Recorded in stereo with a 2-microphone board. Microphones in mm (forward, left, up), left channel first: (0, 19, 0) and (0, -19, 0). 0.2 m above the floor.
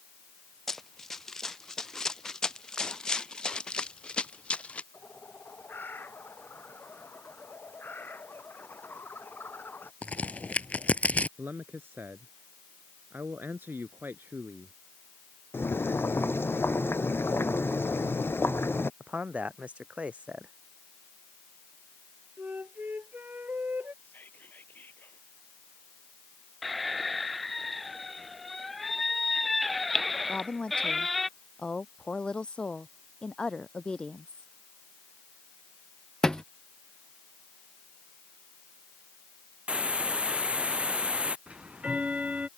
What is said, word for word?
Telemachus said, "I will answer you quite truly." Upon that, Mister Clay said, Robin went to, oh, poor little soul, in utter obedience.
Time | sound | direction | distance
0.7 | running footsteps | 15° left (ahead or behind) | ?
4.9 | a bird | 65° left (ahead or behind) | ?
10.0 | a crack | 40° left (ahead or behind) | ?
11.4 | a man speaking | 65° right (ahead or behind) | ?
15.5 | boiling | 80° left | ?
19.0 | a man speaking | 40° right (ahead or behind) | ?
22.4 | a flute | 55° right (ahead or behind) | ?
24.0 | whispering | 60° left (ahead or behind) | ?
26.6 | a squeak | centre (ahead or behind) | ?
30.3 | a woman speaking | 30° left (ahead or behind) | ?
36.2 | a thud | 20° left (ahead or behind) | ?
39.7 | a hiss | 35° right (ahead or behind) | ?
41.5 | ticking | 35° right (ahead or behind) | ?